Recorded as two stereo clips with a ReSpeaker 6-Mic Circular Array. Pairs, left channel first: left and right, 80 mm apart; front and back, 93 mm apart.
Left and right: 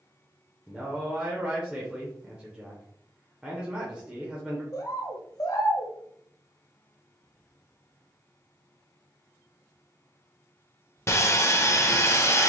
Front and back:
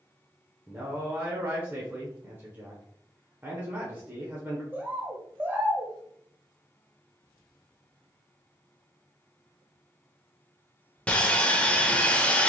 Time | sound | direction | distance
0.7 | a man speaking | 150° right | 0.9 m
4.7 | a bird | 115° left | 0.8 m
11.1 | sawing | 70° left | 0.5 m